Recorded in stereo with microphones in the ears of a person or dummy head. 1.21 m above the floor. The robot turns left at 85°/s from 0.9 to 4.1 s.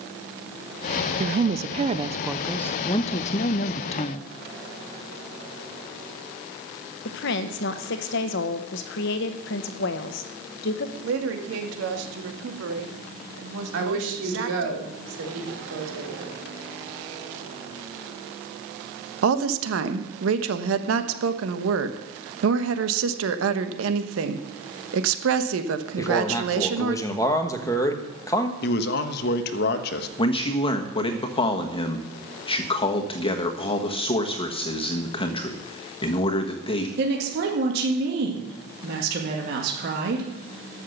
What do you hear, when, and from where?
1.2 s a woman speaking: 70° right, 0.5 m; by 4.2 s 45° left, 0.5 m
7.0 s a woman speaking: 60° left (ahead or behind), 1.0 m
11.0 s a woman speaking: 85° right, 1.7 m
13.7 s a woman speaking: 85° right, 3 m
19.2 s a woman speaking: 85° right, 1.2 m
26.0 s a man speaking: 15° left (ahead or behind), 1.3 m
28.6 s a man speaking: 55° left (ahead or behind), 1.2 m
30.2 s a man speaking: 30° left (ahead or behind), 1.3 m
37.0 s a woman speaking: 60° right (ahead or behind), 2 m